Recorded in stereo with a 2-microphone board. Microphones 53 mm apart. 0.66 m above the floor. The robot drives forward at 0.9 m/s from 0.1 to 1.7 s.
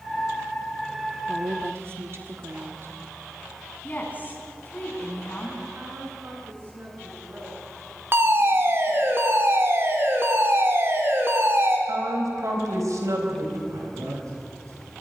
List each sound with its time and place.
1.3 s a woman speaking: 55° right (ahead or behind), 1.5 m; by 3.0 s 50° right (ahead or behind), 1.5 m
3.8 s a woman speaking: 35° left (ahead or behind), 5 m
5.8 s a woman speaking: 45° right (ahead or behind), 8.5 m
8.1 s a fire alarm: 50° right (ahead or behind), 3 m
11.9 s a woman speaking: 80° right, 4 m
13.7 s a man speaking: 70° right (ahead or behind), 8 m